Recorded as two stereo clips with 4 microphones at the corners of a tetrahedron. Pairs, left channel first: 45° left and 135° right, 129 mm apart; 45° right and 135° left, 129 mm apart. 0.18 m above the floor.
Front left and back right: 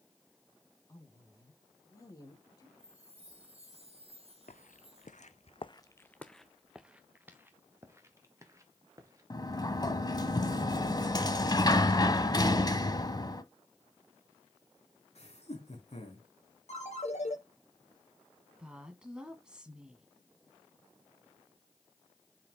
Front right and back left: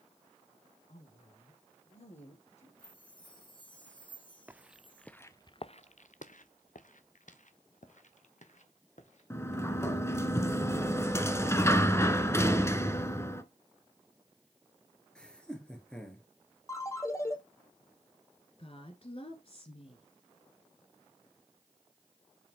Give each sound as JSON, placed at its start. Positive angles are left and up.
{"t": 0.9, "sound": "a woman speaking", "azimuth_deg": -20, "distance_m": 6.5}
{"t": 2.8, "sound": "a chime", "azimuth_deg": -95, "distance_m": 3.5}
{"t": 4.5, "sound": "footsteps", "azimuth_deg": 60, "distance_m": 1.2}
{"t": 9.3, "sound": "a sliding door", "azimuth_deg": 10, "distance_m": 1.4}
{"t": 15.2, "sound": "laughter", "azimuth_deg": 35, "distance_m": 2.5}
{"t": 16.7, "sound": "a ringtone", "azimuth_deg": 20, "distance_m": 3.0}
{"t": 18.6, "sound": "a woman speaking", "azimuth_deg": -55, "distance_m": 1.5}